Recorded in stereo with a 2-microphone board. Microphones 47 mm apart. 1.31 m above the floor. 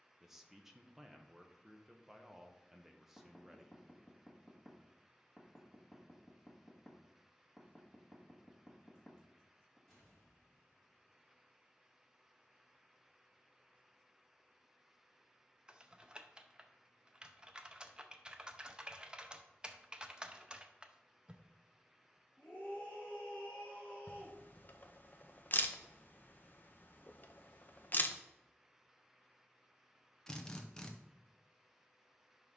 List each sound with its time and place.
0.2 s a man speaking: 5° right (ahead or behind), 0.9 m
3.2 s knocking: 10° left (ahead or behind), 1.2 m
9.9 s an explosion: 5° left (ahead or behind), 3 m
15.7 s typing on a keyboard: 20° right (ahead or behind), 0.6 m
22.4 s a scream: 30° left (ahead or behind), 3.5 m
24.1 s a camera shutter: 40° left (ahead or behind), 0.7 m
30.3 s a drill: 10° left (ahead or behind), 0.8 m